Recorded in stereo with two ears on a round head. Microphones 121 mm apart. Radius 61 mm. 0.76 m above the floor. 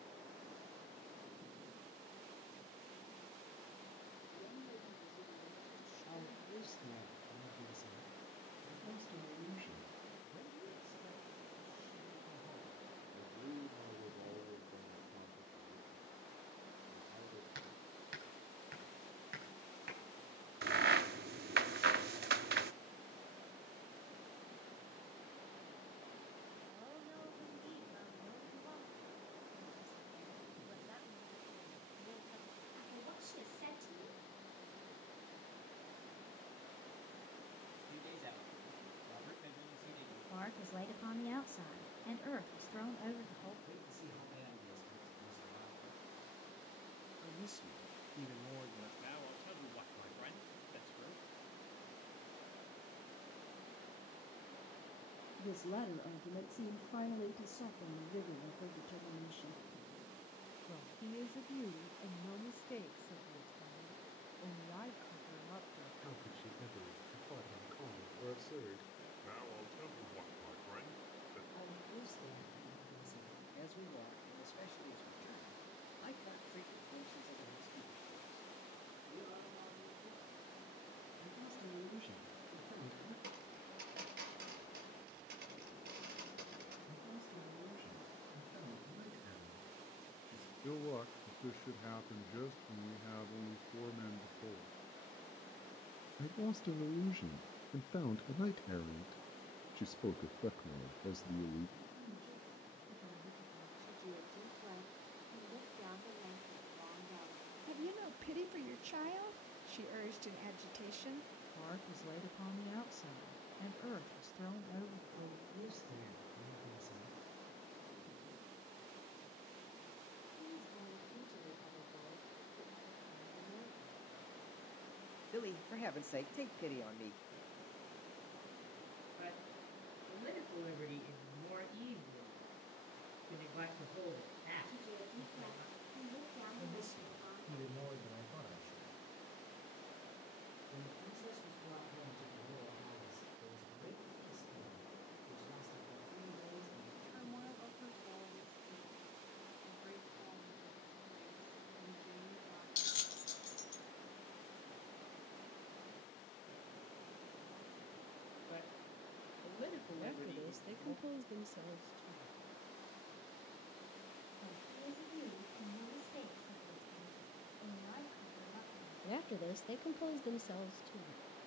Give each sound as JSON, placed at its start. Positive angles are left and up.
{"t": 4.3, "sound": "a woman speaking", "side_deg": 55, "distance_m": 1.3}
{"t": 6.1, "sound": "a woman speaking", "side_deg": 40, "distance_m": 1.8}
{"t": 8.6, "sound": "a man speaking", "side_deg": -15, "distance_m": 5.0}
{"t": 10.2, "sound": "a man speaking", "side_deg": -20, "distance_m": 5.0}
{"t": 13.1, "sound": "a man speaking", "side_deg": -60, "distance_m": 2.0}
{"t": 17.6, "sound": "hammering", "side_deg": -80, "distance_m": 5.0}
{"t": 20.6, "sound": "a crack", "side_deg": -80, "distance_m": 0.8}
{"t": 26.7, "sound": "a woman speaking", "side_deg": -5, "distance_m": 4.0}
{"t": 32.8, "sound": "a woman speaking", "side_deg": -75, "distance_m": 6.5}
{"t": 37.9, "sound": "a man speaking", "side_deg": -20, "distance_m": 6.5}
{"t": 40.3, "sound": "a woman speaking", "side_deg": 15, "distance_m": 1.4}
{"t": 43.6, "sound": "a man speaking", "side_deg": -75, "distance_m": 9.5}
{"t": 47.2, "sound": "a man speaking", "side_deg": 0, "distance_m": 0.8}
{"t": 49.0, "sound": "a man speaking", "side_deg": 55, "distance_m": 1.2}
{"t": 55.4, "sound": "a woman speaking", "side_deg": 45, "distance_m": 0.9}
{"t": 60.7, "sound": "a woman speaking", "side_deg": 15, "distance_m": 0.6}
{"t": 66.0, "sound": "a man speaking", "side_deg": 0, "distance_m": 2.0}
{"t": 69.2, "sound": "a man speaking", "side_deg": 5, "distance_m": 2.5}
{"t": 71.5, "sound": "a woman speaking", "side_deg": 40, "distance_m": 3.5}
{"t": 73.5, "sound": "a man speaking", "side_deg": 55, "distance_m": 1.6}
{"t": 79.1, "sound": "a man speaking", "side_deg": -55, "distance_m": 9.0}
{"t": 81.2, "sound": "a man speaking", "side_deg": -40, "distance_m": 6.0}
{"t": 83.2, "sound": "a dropped coin", "side_deg": -85, "distance_m": 4.0}
{"t": 86.9, "sound": "a man speaking", "side_deg": -75, "distance_m": 9.5}
{"t": 90.6, "sound": "a man speaking", "side_deg": 20, "distance_m": 0.5}
{"t": 96.2, "sound": "a man speaking", "side_deg": 30, "distance_m": 0.5}
{"t": 101.8, "sound": "a woman speaking", "side_deg": -35, "distance_m": 8.0}
{"t": 103.8, "sound": "a woman speaking", "side_deg": -25, "distance_m": 2.0}
{"t": 107.7, "sound": "a woman speaking", "side_deg": -55, "distance_m": 0.7}
{"t": 111.5, "sound": "a woman speaking", "side_deg": 25, "distance_m": 0.7}
{"t": 115.1, "sound": "a woman speaking", "side_deg": -75, "distance_m": 2.5}
{"t": 120.4, "sound": "a woman speaking", "side_deg": 10, "distance_m": 2.5}
{"t": 125.3, "sound": "a man speaking", "side_deg": 15, "distance_m": 0.8}
{"t": 129.2, "sound": "a man speaking", "side_deg": -75, "distance_m": 7.0}
{"t": 134.7, "sound": "a woman speaking", "side_deg": -45, "distance_m": 8.5}
{"t": 136.6, "sound": "a man speaking", "side_deg": -25, "distance_m": 4.0}
{"t": 140.7, "sound": "a man speaking", "side_deg": -25, "distance_m": 10.0}
{"t": 146.9, "sound": "a woman speaking", "side_deg": -15, "distance_m": 2.0}
{"t": 152.8, "sound": "a bell", "side_deg": 65, "distance_m": 1.3}
{"t": 158.5, "sound": "a man speaking", "side_deg": 45, "distance_m": 1.6}
{"t": 159.9, "sound": "a woman speaking", "side_deg": -50, "distance_m": 0.6}
{"t": 164.4, "sound": "a woman speaking", "side_deg": 35, "distance_m": 4.0}
{"t": 169.0, "sound": "a woman speaking", "side_deg": 35, "distance_m": 0.7}